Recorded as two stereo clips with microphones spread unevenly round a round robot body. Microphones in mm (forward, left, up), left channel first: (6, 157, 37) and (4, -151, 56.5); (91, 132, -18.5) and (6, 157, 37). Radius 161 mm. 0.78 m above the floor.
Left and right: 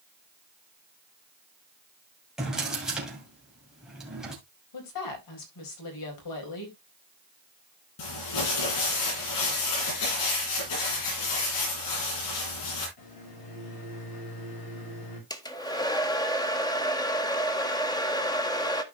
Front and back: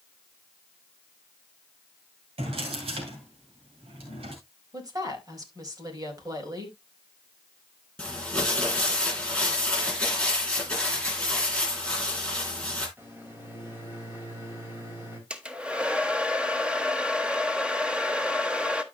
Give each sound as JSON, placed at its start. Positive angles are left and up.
{"t": 2.4, "sound": "a drawer", "azimuth_deg": 180, "distance_m": 2.5}
{"t": 4.7, "sound": "a woman speaking", "azimuth_deg": 110, "distance_m": 4.5}
{"t": 8.0, "sound": "crumpling", "azimuth_deg": 65, "distance_m": 8.5}
{"t": 13.0, "sound": "a microwave", "azimuth_deg": 90, "distance_m": 4.0}
{"t": 15.3, "sound": "a hair dryer", "azimuth_deg": 30, "distance_m": 1.2}